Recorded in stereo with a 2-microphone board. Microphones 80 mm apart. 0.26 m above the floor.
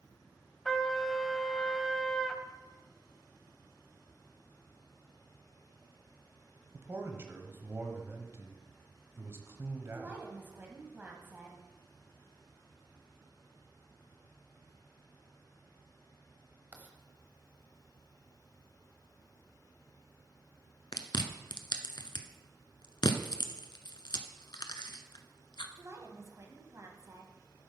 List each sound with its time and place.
0.7 s a trumpet: 5° left (ahead or behind), 0.9 m
6.7 s a man speaking: 35° right (ahead or behind), 1.2 m
9.9 s a woman speaking: 25° right (ahead or behind), 1.3 m
16.7 s writing: 20° right (ahead or behind), 1.0 m
20.9 s chewing: 65° left (ahead or behind), 0.7 m
25.8 s a woman speaking: 40° right (ahead or behind), 1.5 m